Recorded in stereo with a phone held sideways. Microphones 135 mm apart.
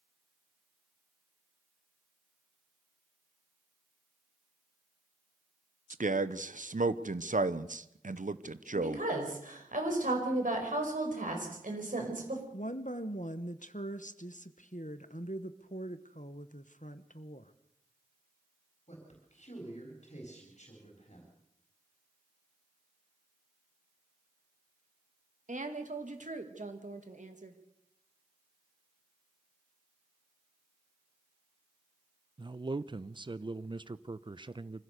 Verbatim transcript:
Skaggs smoked in silence and looked at Joe. Because I was talking about household tasks in the sentence before. One by one, the tourists disappeared under the portico of the front door. What peculiar taste you children have. And they told you truth, John Thornton answered. Now, Lowton, said little Mister Perker, shutting the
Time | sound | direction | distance
5.9 | a man speaking | 70° right (ahead or behind) | 0.8 m
8.7 | a woman speaking | 80° right | 5 m
12.5 | a woman speaking | 70° left (ahead or behind) | 1.0 m
18.9 | a man speaking | 60° left (ahead or behind) | 4.5 m
25.5 | a woman speaking | 65° right (ahead or behind) | 2.5 m
32.4 | a man speaking | 35° right (ahead or behind) | 0.6 m